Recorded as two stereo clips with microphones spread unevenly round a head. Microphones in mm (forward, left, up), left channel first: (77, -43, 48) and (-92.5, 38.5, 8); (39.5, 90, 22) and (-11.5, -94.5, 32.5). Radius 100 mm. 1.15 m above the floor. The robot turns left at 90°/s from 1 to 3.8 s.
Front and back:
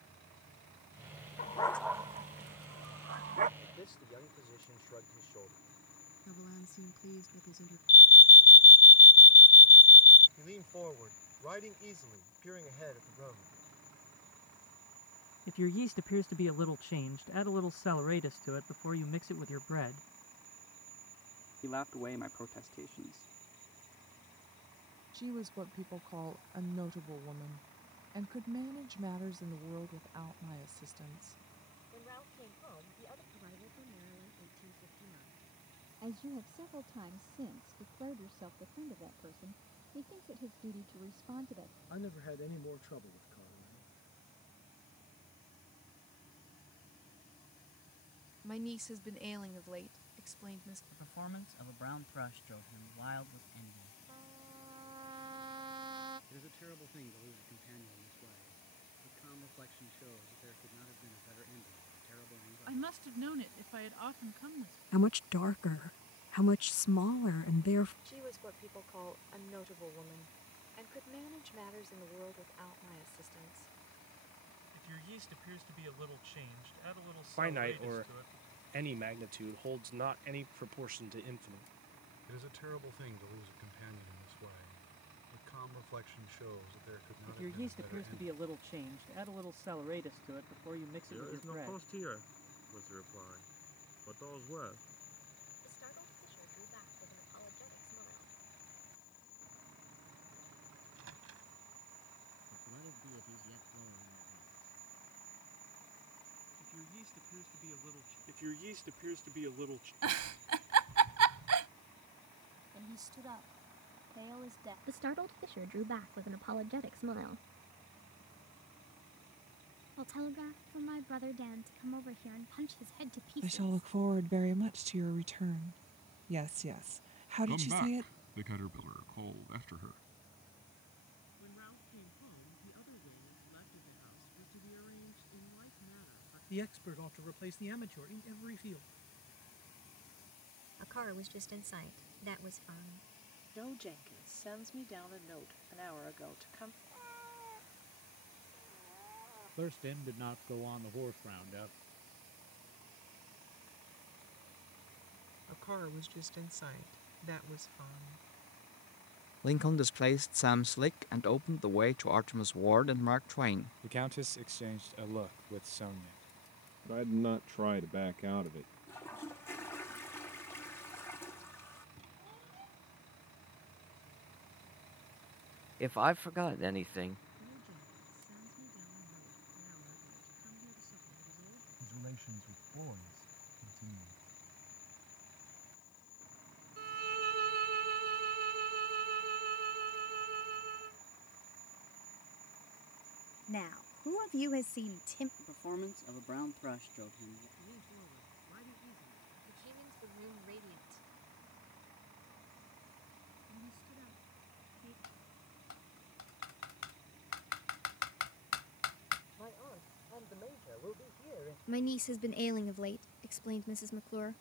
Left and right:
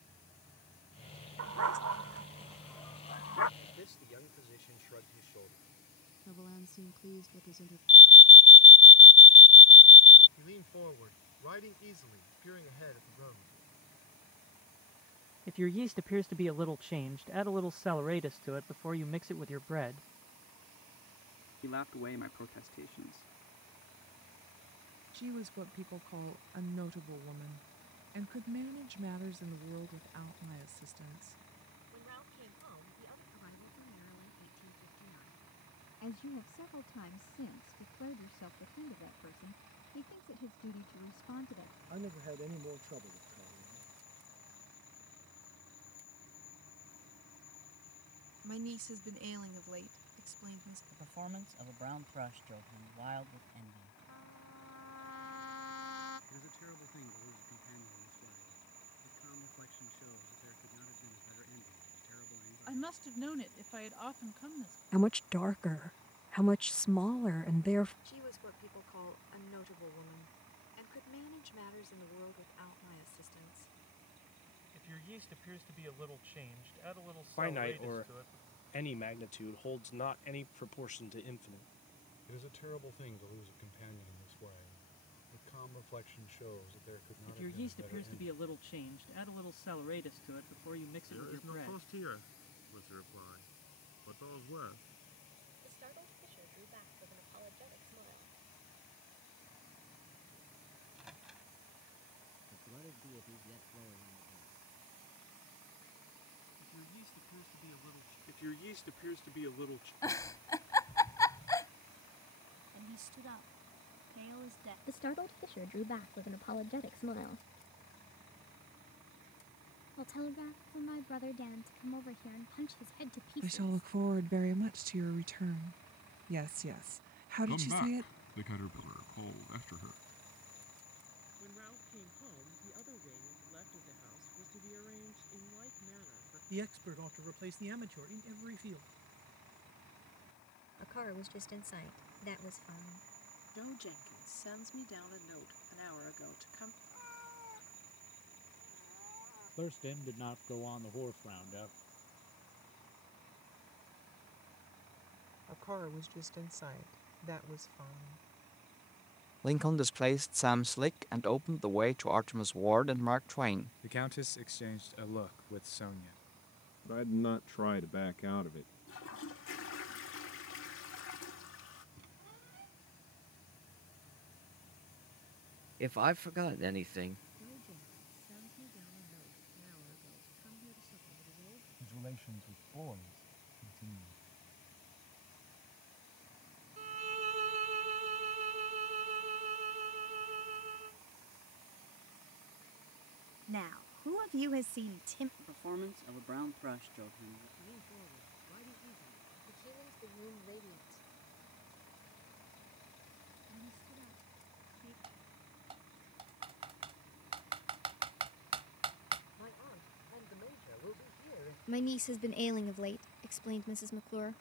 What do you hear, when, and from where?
1.4 s a dog barking: 75° right; by 3.5 s 95° left
3.6 s a man speaking: 60° left; by 5.6 s 40° left
6.3 s a woman speaking: 5° left
7.9 s an alarm: 15° left
10.4 s a man speaking: 60° left
15.5 s a man speaking: 20° right
21.6 s a man speaking: 50° left
25.1 s a woman speaking: 140° right
31.9 s a woman speaking: 100° right
33.3 s a woman speaking: 80° left
36.0 s a woman speaking: 85° left
41.9 s a man speaking: 55° right
48.4 s a woman speaking: 120° right
50.9 s a man speaking: 55° right
54.1 s a trumpet: 85° left
56.3 s a man speaking: 55° left
62.7 s a woman speaking: 165° left
64.9 s a woman speaking: 10° right
68.0 s a woman speaking: 65° left
74.7 s a man speaking: 170° left
77.4 s a man speaking: 125° left
82.3 s a man speaking: 135° left
87.3 s a man speaking: 75° left
91.1 s a man speaking: 55° left
95.6 s a woman speaking: 55° right
100.8 s a microwave: 165° left
102.5 s a man speaking: 170° left
106.6 s a man speaking: 65° left
108.3 s a man speaking: 105° left
110.0 s a giggle: 150° left
112.7 s a woman speaking: 135° right
114.9 s a woman speaking: 125° left
120.0 s a woman speaking: 120° left
123.4 s a woman speaking: 155° right
127.5 s a man speaking: 115° left
131.4 s a woman speaking: 20° right
136.5 s a man speaking: 70° right
140.8 s a woman speaking: 125° left
143.6 s a woman speaking: 60° left
146.8 s a cat meowing: 75° left
149.6 s a man speaking: 130° left
155.5 s a woman speaking: straight behind
159.4 s a man speaking: 15° right
163.8 s a man speaking: 105° left
166.8 s a man speaking: 105° left
168.9 s a toilet flushing: 50° left
171.9 s a squeak: 145° right
175.8 s a man speaking: 135° right
177.4 s a woman speaking: 165° left
181.8 s a man speaking: 165° left
186.8 s a violin: 165° right
193.5 s a woman speaking: 75° right
195.4 s a man speaking: 70° right
197.6 s a man speaking: 10° left
199.5 s a woman speaking: 145° left
203.5 s a woman speaking: 160° right
205.0 s typing on a keyboard: 45° right
209.4 s a man speaking: 50° left
211.7 s a woman speaking: 25° left